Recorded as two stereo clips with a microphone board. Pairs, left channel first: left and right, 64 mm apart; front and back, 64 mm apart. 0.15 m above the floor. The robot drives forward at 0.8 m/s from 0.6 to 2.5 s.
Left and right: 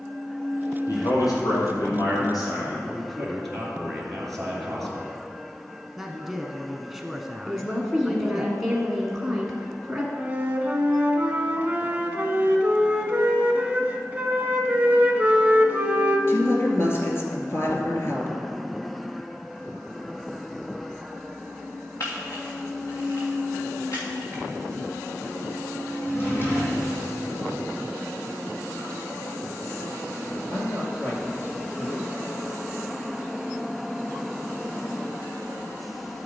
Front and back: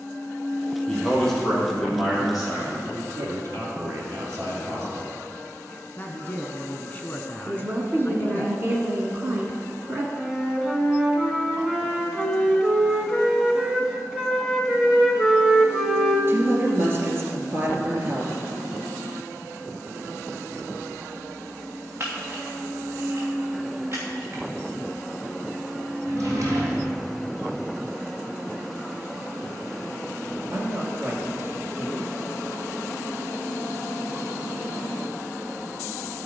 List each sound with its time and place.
0.9 s a man speaking: 80° left, 4 m; by 2.8 s 100° left, 4 m
2.9 s a man speaking: straight behind, 2.5 m
6.0 s a man speaking: 5° right, 1.1 m
7.5 s a woman speaking: 175° right, 1.3 m
10.2 s a flute: 110° right, 1.1 m
16.3 s a woman speaking: 130° left, 2.5 m
22.0 s a camera shutter: 130° left, 3 m
26.0 s a drawer: 145° left, 3.5 m
30.5 s a man speaking: 135° left, 2.5 m